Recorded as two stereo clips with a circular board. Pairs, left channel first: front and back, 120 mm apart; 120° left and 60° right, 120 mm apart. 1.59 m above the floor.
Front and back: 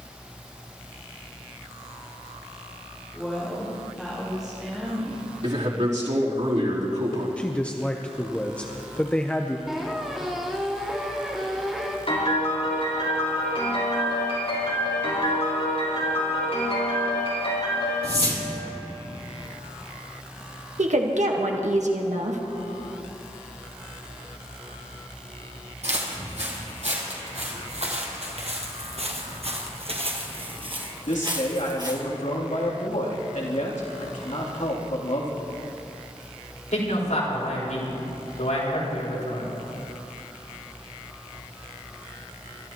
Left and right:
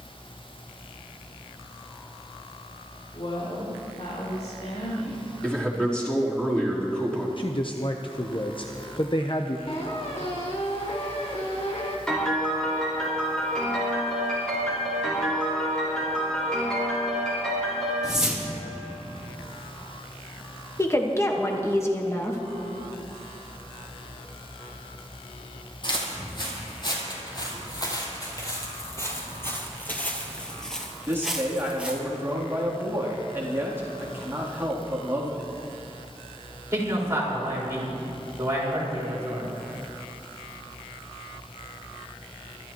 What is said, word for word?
Well, that was them. If it had been stolen earlier, the co-pilot... She disliked the woods, but they had to... He could get one easy enough. This day I am overgrown by a boy, and yet I cannot help but love him. If no thought by me, though I hurt him.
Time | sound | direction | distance
3.1 | a woman speaking | 80° left | 3.5 m
5.4 | a man speaking | 160° right | 4 m
7.4 | a man speaking | 80° left | 0.8 m
9.7 | a squeak | 95° left | 1.9 m
12.1 | a piano | 35° left | 5 m
18.0 | a whoosh | 145° right | 3 m
20.8 | a woman speaking | 175° right | 1.5 m
25.8 | footsteps | 160° left | 4 m
31.1 | a man speaking | 10° left | 3.5 m
36.7 | a man speaking | 5° left | 5 m